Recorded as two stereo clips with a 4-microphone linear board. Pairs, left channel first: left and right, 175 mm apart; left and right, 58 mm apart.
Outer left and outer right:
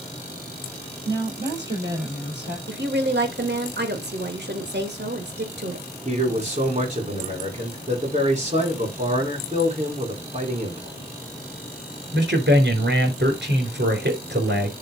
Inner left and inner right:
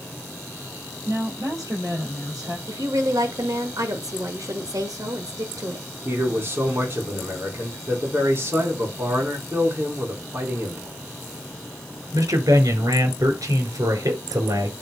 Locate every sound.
1.1 s a woman speaking: 85° right, 5.5 m
2.7 s a woman speaking: 80° right, 2 m
6.0 s a man speaking: 40° right (ahead or behind), 4 m
12.1 s a man speaking: 85° right, 4 m